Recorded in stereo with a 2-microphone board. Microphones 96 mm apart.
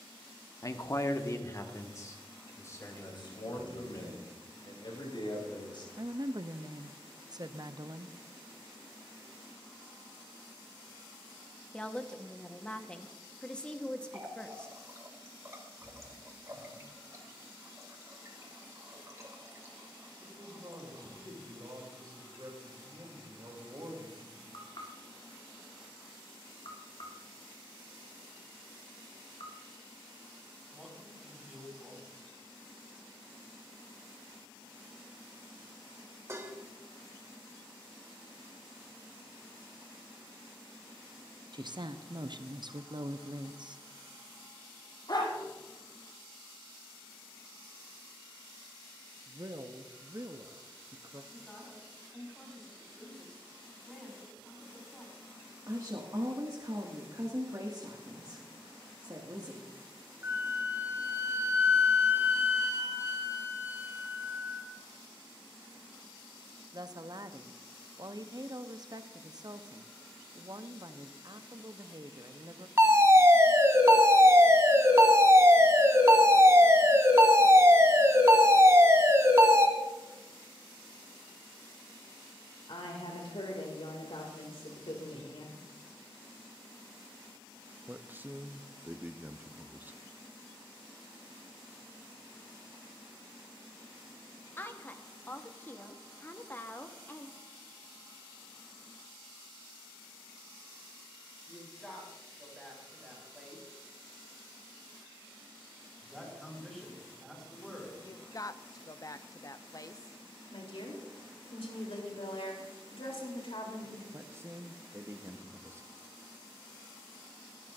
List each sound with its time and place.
0.6 s a man speaking: 35° left (ahead or behind), 0.9 m; by 4.0 s 30° left (ahead or behind), 4 m
3.0 s a man speaking: 55° left (ahead or behind), 4.5 m
6.0 s a woman speaking: 45° right (ahead or behind), 0.6 m
11.7 s a woman speaking: 10° left (ahead or behind), 1.0 m
14.1 s a running tap: 30° right (ahead or behind), 2 m
20.2 s a man speaking: 45° right (ahead or behind), 3 m
24.5 s knocking: 60° left (ahead or behind), 3.5 m
30.7 s a man speaking: centre (ahead or behind), 4.5 m
36.3 s dishes clattering: 30° right (ahead or behind), 2 m
41.5 s a woman speaking: 50° right (ahead or behind), 0.6 m
45.1 s a dog barking: 50° left (ahead or behind), 7 m
49.3 s a man speaking: 40° right (ahead or behind), 0.7 m
51.3 s a woman speaking: 5° left (ahead or behind), 6.5 m
55.7 s a woman speaking: 40° right (ahead or behind), 1.5 m
60.2 s a flute: 25° right (ahead or behind), 1.3 m
66.7 s a woman speaking: 45° right (ahead or behind), 0.7 m
72.8 s a fire alarm: 30° right (ahead or behind), 1.8 m
82.7 s a woman speaking: 75° left (ahead or behind), 2 m
87.9 s a man speaking: 20° right (ahead or behind), 0.5 m
94.6 s a woman speaking: 25° left (ahead or behind), 0.9 m
101.5 s a woman speaking: 5° left (ahead or behind), 7 m
106.0 s a man speaking: centre (ahead or behind), 5.5 m
108.0 s a woman speaking: 40° left (ahead or behind), 0.6 m
110.5 s a woman speaking: 75° left (ahead or behind), 3 m
114.1 s a man speaking: 25° right (ahead or behind), 0.8 m